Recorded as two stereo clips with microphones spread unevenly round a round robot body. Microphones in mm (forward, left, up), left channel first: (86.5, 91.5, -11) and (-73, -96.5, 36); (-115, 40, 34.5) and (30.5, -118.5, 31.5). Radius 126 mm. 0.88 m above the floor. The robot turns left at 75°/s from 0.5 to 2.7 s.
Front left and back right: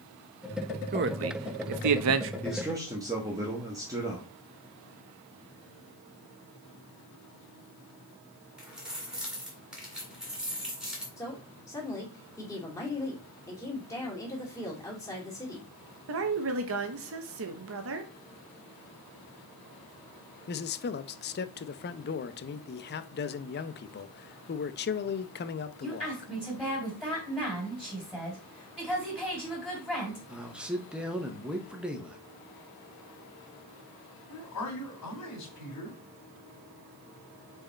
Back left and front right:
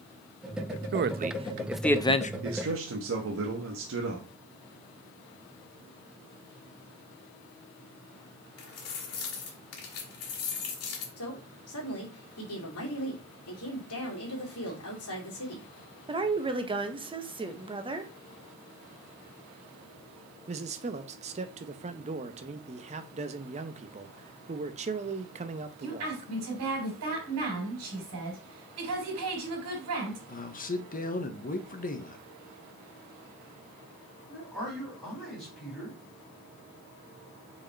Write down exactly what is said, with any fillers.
Assuredly, it's the adventure. He stretched himself a little and stood up. So, suddenly, he gave a mighty leap and came down into the field outside the city. But are you really going so soon, brother? Missus Phillips stepped to the front door to meet the half-dozen young people who were cheerily coming up the walk. You asked me to bear with that man, she said, because he paid you a good rent. I'll sit down and wait for daylight. Where are your eyes, Peter?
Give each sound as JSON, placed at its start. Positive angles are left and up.
{"t": 0.9, "sound": "a man speaking", "azimuth_deg": -70, "distance_m": 0.7}
{"t": 2.4, "sound": "a man speaking", "azimuth_deg": -30, "distance_m": 1.3}
{"t": 8.6, "sound": "keys jangling", "azimuth_deg": 140, "distance_m": 2.0}
{"t": 11.2, "sound": "a woman speaking", "azimuth_deg": 125, "distance_m": 2.5}
{"t": 16.1, "sound": "a woman speaking", "azimuth_deg": -105, "distance_m": 1.2}
{"t": 20.5, "sound": "a man speaking", "azimuth_deg": 10, "distance_m": 0.6}
{"t": 25.8, "sound": "a woman speaking", "azimuth_deg": -35, "distance_m": 3.0}
{"t": 30.3, "sound": "a man speaking", "azimuth_deg": 130, "distance_m": 1.1}
{"t": 34.3, "sound": "a man speaking", "azimuth_deg": 45, "distance_m": 3.5}